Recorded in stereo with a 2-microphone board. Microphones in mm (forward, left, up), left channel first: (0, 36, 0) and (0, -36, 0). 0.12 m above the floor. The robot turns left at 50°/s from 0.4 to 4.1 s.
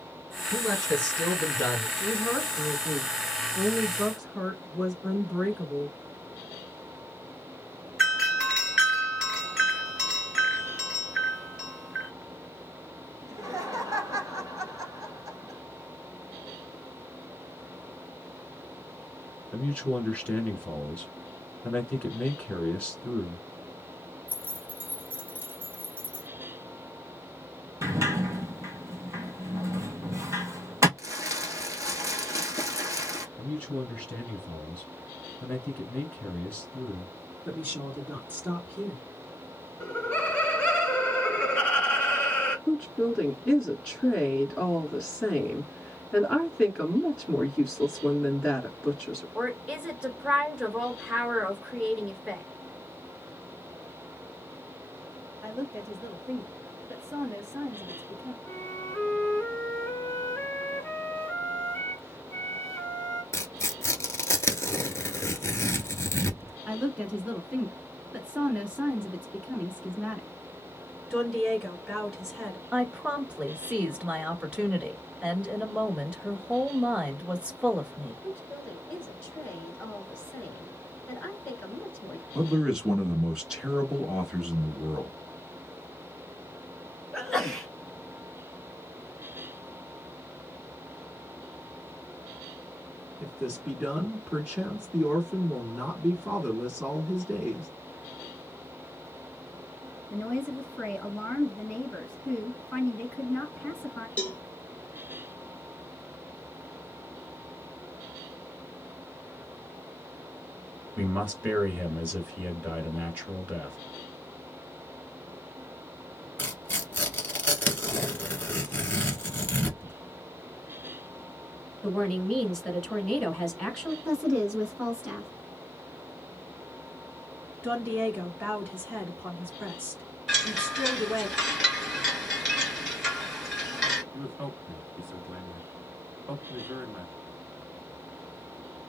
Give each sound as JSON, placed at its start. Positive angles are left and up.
{"t": 0.5, "sound": "a man speaking", "azimuth_deg": 170, "distance_m": 1.8}
{"t": 2.0, "sound": "a woman speaking", "side_deg": 20, "distance_m": 1.0}
{"t": 8.0, "sound": "a doorbell", "side_deg": -10, "distance_m": 1.9}
{"t": 13.2, "sound": "laughter", "side_deg": -45, "distance_m": 1.6}
{"t": 19.5, "sound": "a man speaking", "side_deg": 20, "distance_m": 1.1}
{"t": 24.3, "sound": "keys jangling", "side_deg": -20, "distance_m": 0.8}
{"t": 27.8, "sound": "a sliding door", "side_deg": -40, "distance_m": 0.6}
{"t": 31.0, "sound": "crumpling", "side_deg": -50, "distance_m": 0.9}
{"t": 33.4, "sound": "a man speaking", "side_deg": 15, "distance_m": 1.6}
{"t": 37.5, "sound": "a woman speaking", "side_deg": -20, "distance_m": 1.9}
{"t": 39.8, "sound": "laughter", "side_deg": 15, "distance_m": 1.1}
{"t": 42.7, "sound": "a woman speaking", "side_deg": 10, "distance_m": 1.6}
{"t": 49.4, "sound": "a woman speaking", "side_deg": -15, "distance_m": 1.4}
{"t": 55.4, "sound": "a woman speaking", "side_deg": -35, "distance_m": 1.4}
{"t": 58.5, "sound": "a flute", "side_deg": 20, "distance_m": 0.9}
{"t": 63.3, "sound": "tearing paper", "side_deg": 40, "distance_m": 0.6}
{"t": 66.7, "sound": "a woman speaking", "side_deg": -20, "distance_m": 1.3}
{"t": 71.1, "sound": "a woman speaking", "side_deg": -5, "distance_m": 1.8}
{"t": 72.7, "sound": "a woman speaking", "side_deg": -15, "distance_m": 1.3}
{"t": 78.2, "sound": "a woman speaking", "side_deg": 20, "distance_m": 1.1}
{"t": 82.3, "sound": "a man speaking", "side_deg": -10, "distance_m": 1.1}
{"t": 87.1, "sound": "a sneeze", "side_deg": 5, "distance_m": 1.3}
{"t": 93.2, "sound": "a man speaking", "side_deg": -15, "distance_m": 1.4}
{"t": 100.1, "sound": "a woman speaking", "side_deg": 20, "distance_m": 1.7}
{"t": 104.2, "sound": "a cowbell", "side_deg": 20, "distance_m": 0.7}
{"t": 111.0, "sound": "a man speaking", "side_deg": -25, "distance_m": 1.5}
{"t": 116.4, "sound": "tearing paper", "side_deg": 25, "distance_m": 1.0}
{"t": 121.8, "sound": "a woman speaking", "side_deg": 5, "distance_m": 1.1}
{"t": 124.0, "sound": "a woman speaking", "side_deg": -15, "distance_m": 1.1}
{"t": 127.6, "sound": "a woman speaking", "side_deg": -25, "distance_m": 1.5}
{"t": 130.3, "sound": "a chime", "side_deg": 0, "distance_m": 1.2}
{"t": 134.1, "sound": "a man speaking", "side_deg": -30, "distance_m": 1.2}